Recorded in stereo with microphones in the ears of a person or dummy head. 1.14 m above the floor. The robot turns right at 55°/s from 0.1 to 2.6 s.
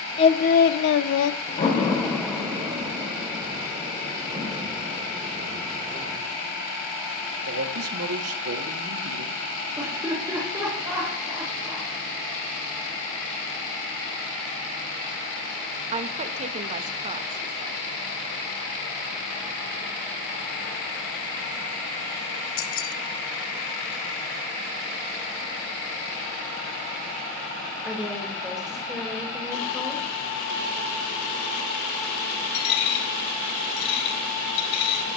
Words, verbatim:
Evet, evet. Domates, marul sporunu bildim kızım. I'm quite taken by surprise. Are there any places to stay away from this cold?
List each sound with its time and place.
0.2 s singing: 30° left, 0.6 m; by 1.4 s 95° left, 0.6 m
1.5 s a door slam: 45° left (ahead or behind), 2.5 m; by 6.2 s 20° right (ahead or behind), 2.5 m
7.5 s a man speaking: 80° right, 2 m
9.8 s laughter: 15° right (ahead or behind), 5.5 m
15.9 s a woman speaking: 35° right (ahead or behind), 0.9 m
22.6 s keys jangling: 75° left (ahead or behind), 1.3 m
27.8 s a woman speaking: 5° right (ahead or behind), 3.5 m
32.5 s a dropped coin: 60° left (ahead or behind), 2.5 m